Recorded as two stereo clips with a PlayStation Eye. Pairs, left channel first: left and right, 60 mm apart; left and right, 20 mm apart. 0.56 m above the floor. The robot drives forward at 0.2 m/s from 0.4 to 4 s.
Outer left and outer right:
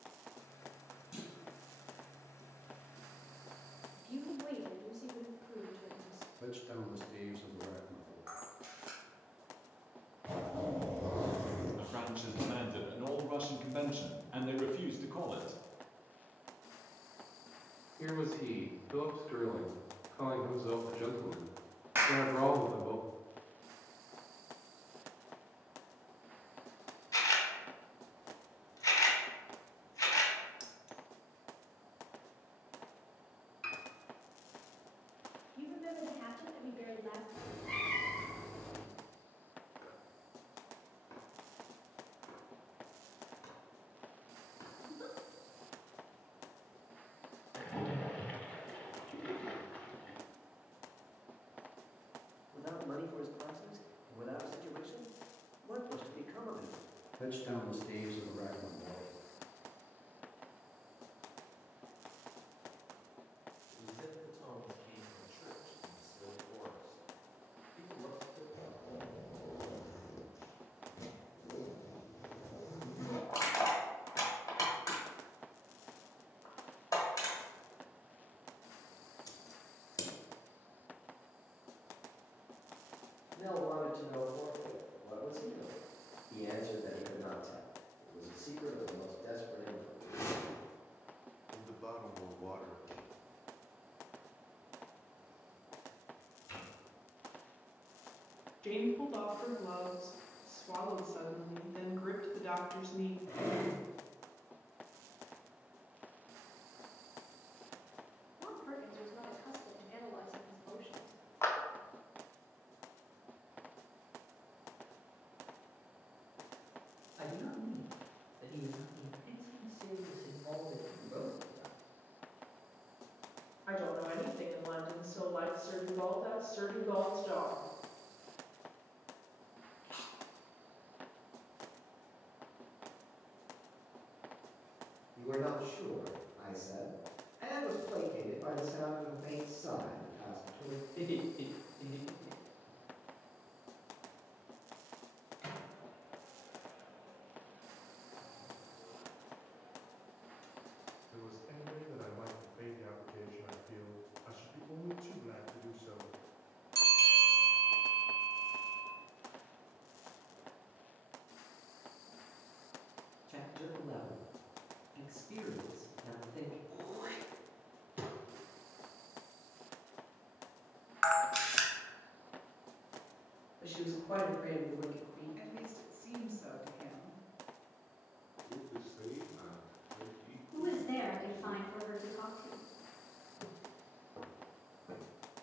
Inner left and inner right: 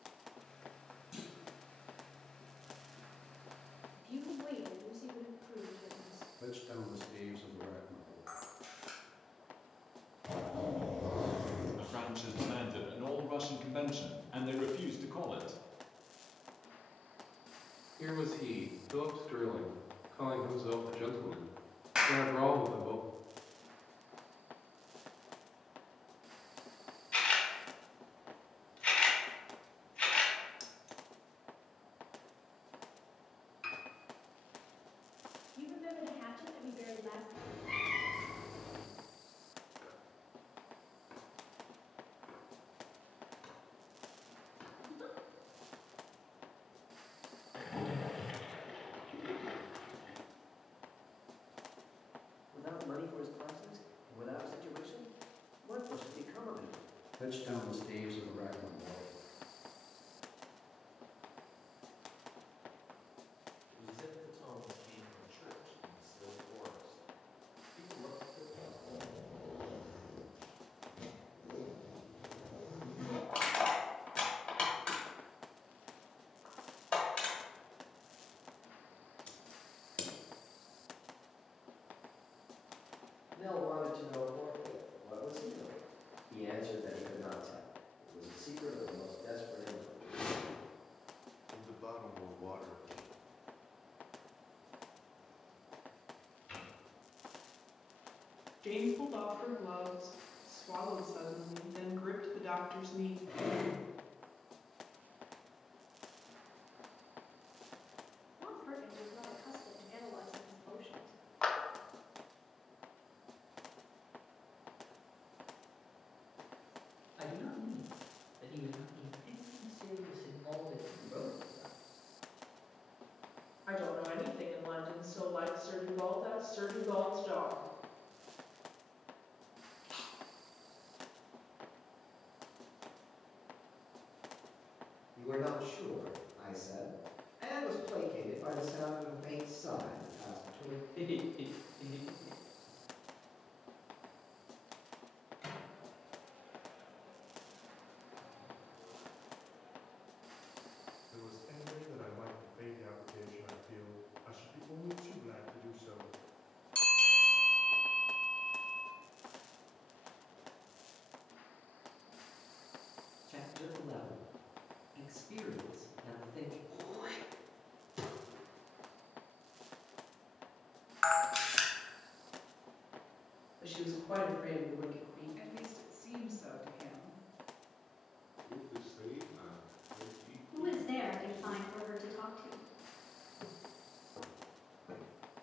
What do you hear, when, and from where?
1.1 s a clunk: 10° right (ahead or behind), 1.2 m
4.0 s a woman speaking: 5° right (ahead or behind), 0.6 m
6.4 s a man speaking: 15° right (ahead or behind), 0.7 m
8.3 s a camera shutter: 15° right (ahead or behind), 1.6 m
10.3 s a zipper: 20° right (ahead or behind), 1.8 m
11.8 s a man speaking: 20° right (ahead or behind), 0.7 m
18.0 s a man speaking: 30° left (ahead or behind), 1.2 m
21.9 s a clap: 35° right (ahead or behind), 0.7 m
27.1 s a camera shutter: 70° left (ahead or behind), 0.7 m
30.6 s keys jangling: 10° right (ahead or behind), 0.6 m
33.6 s a piano: 10° left (ahead or behind), 0.8 m
35.5 s a woman speaking: centre (ahead or behind), 1.8 m
37.4 s a cat meowing: 20° left (ahead or behind), 0.6 m
39.8 s chopping: 55° left (ahead or behind), 1.1 m
44.8 s a giggle: 35° left (ahead or behind), 0.6 m
47.5 s a splash: 15° left (ahead or behind), 0.7 m
52.5 s a man speaking: 10° right (ahead or behind), 0.8 m
57.2 s a man speaking: 25° left (ahead or behind), 1.0 m
63.7 s a man speaking: 5° right (ahead or behind), 1.9 m
68.5 s a zipper: 55° left (ahead or behind), 0.7 m
73.3 s crushing: 75° left (ahead or behind), 1.3 m
79.3 s scissors: 85° left, 0.6 m
83.3 s a man speaking: 30° left (ahead or behind), 1.1 m
90.0 s a whoosh: 50° left (ahead or behind), 0.7 m
91.5 s a man speaking: 5° left (ahead or behind), 0.6 m
92.9 s a drawer: 55° left (ahead or behind), 1.9 m
98.6 s a woman speaking: 15° left (ahead or behind), 0.8 m
103.3 s a drawer: 40° left (ahead or behind), 0.9 m
108.4 s a woman speaking: 20° left (ahead or behind), 1.0 m
111.4 s a clap: 45° left (ahead or behind), 0.5 m
117.2 s a man speaking: 30° right (ahead or behind), 1.8 m
123.7 s a woman speaking: 25° left (ahead or behind), 1.3 m
129.8 s chewing: 35° left (ahead or behind), 1.0 m
135.2 s a man speaking: 30° right (ahead or behind), 1.6 m
140.8 s laughter: 30° left (ahead or behind), 1.2 m
145.4 s a microwave: 15° left (ahead or behind), 1.0 m
151.1 s a man speaking: 10° left (ahead or behind), 1.9 m
156.8 s a bell: 60° left (ahead or behind), 1.3 m
163.3 s a man speaking: 15° right (ahead or behind), 1.0 m
166.7 s throat clearing: 30° right (ahead or behind), 0.6 m
171.0 s a camera shutter: 5° left (ahead or behind), 0.9 m
173.6 s a woman speaking: 35° left (ahead or behind), 1.7 m
175.4 s a woman speaking: 25° right (ahead or behind), 1.0 m
178.5 s a man speaking: 15° left (ahead or behind), 1.6 m
180.5 s a woman speaking: 50° left (ahead or behind), 1.7 m
183.4 s footsteps: 20° left (ahead or behind), 0.6 m; by 185.1 s 25° right (ahead or behind), 2 m